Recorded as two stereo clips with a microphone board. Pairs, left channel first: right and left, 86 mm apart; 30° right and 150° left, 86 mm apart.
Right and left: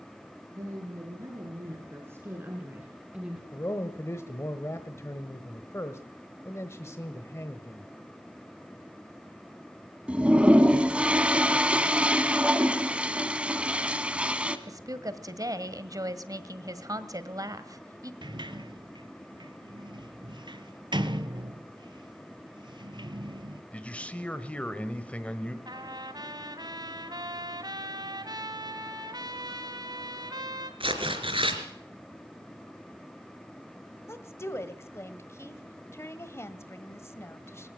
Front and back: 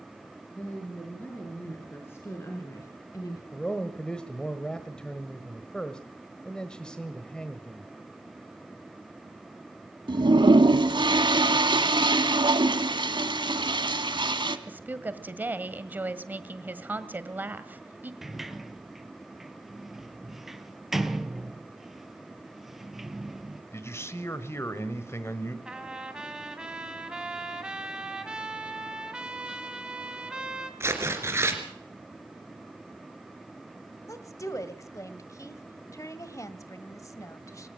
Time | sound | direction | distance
0.5 | a woman speaking | 40° left | 5.5 m
3.5 | a man speaking | 100° right | 1.3 m
10.1 | a toilet flushing | 165° left | 1.2 m
14.7 | a woman speaking | 90° left | 1.5 m
18.2 | a sliding door | 60° left | 1.0 m
23.7 | a man speaking | 25° right | 1.3 m
25.6 | a trumpet | 70° left | 2 m
30.8 | tearing paper | 90° left | 3 m
34.1 | a woman speaking | 50° right | 1.4 m